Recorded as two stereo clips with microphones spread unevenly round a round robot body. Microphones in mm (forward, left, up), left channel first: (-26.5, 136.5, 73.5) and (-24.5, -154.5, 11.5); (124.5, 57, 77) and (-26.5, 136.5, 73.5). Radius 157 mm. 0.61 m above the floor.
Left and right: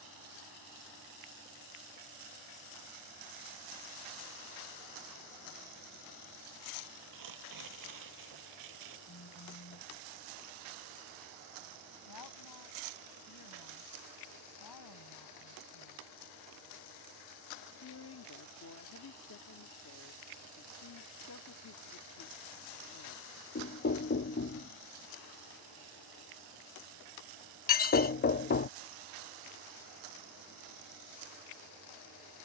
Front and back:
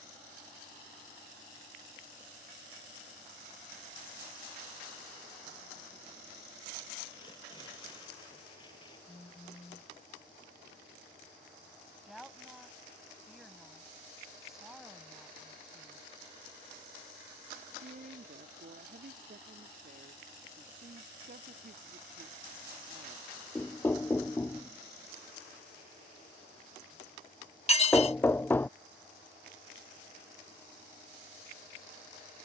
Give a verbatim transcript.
Doubt not, fear not, sorrow not, my spirit. Hearing, therefore, a heavy step on the stairs, he seized several pieces of cheap wood.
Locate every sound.
7.1 s tearing paper: 100° right
9.1 s a phone buzzing: 45° left
12.1 s a woman speaking: 65° left
17.8 s a woman speaking: 130° left
23.6 s knocking: 45° left
27.7 s dishes clattering: 25° left